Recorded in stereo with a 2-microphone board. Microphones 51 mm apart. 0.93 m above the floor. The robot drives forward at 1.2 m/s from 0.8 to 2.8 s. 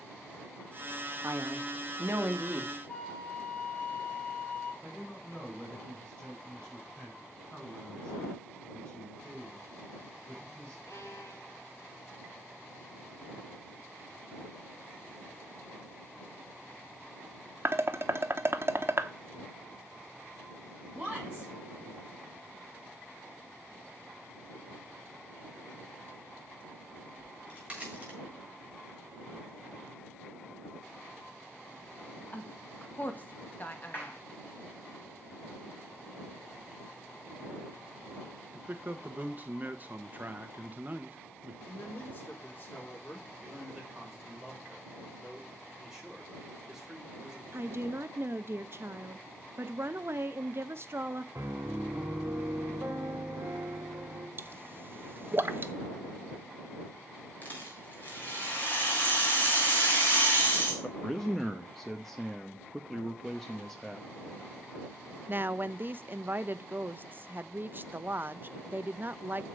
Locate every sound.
1.2 s a man speaking: 60° right (ahead or behind), 1.2 m; by 2.7 s 35° right (ahead or behind), 1.9 m
2.9 s a flute: 35° left (ahead or behind), 2.5 m
4.8 s a man speaking: 20° left (ahead or behind), 4.5 m
10.9 s a violin: 75° left (ahead or behind), 2.5 m
17.6 s dishes clattering: 50° right (ahead or behind), 0.9 m
20.9 s a woman speaking: 15° right (ahead or behind), 6.5 m
27.2 s a crack: 25° right (ahead or behind), 7 m
32.3 s a woman speaking: 35° left (ahead or behind), 1.4 m
33.9 s a clap: 40° left (ahead or behind), 6.5 m
38.5 s a man speaking: 35° right (ahead or behind), 1.1 m
41.7 s a man speaking: 30° left (ahead or behind), 3 m
43.4 s a man speaking: 10° right (ahead or behind), 3.5 m
47.5 s a woman speaking: 50° right (ahead or behind), 0.6 m
51.4 s a piano: 50° right (ahead or behind), 2 m
54.4 s a pop: 40° right (ahead or behind), 0.7 m
57.4 s a rattle: 35° left (ahead or behind), 4.5 m
60.8 s a man speaking: 5° left (ahead or behind), 0.8 m
65.3 s a woman speaking: 40° right (ahead or behind), 0.5 m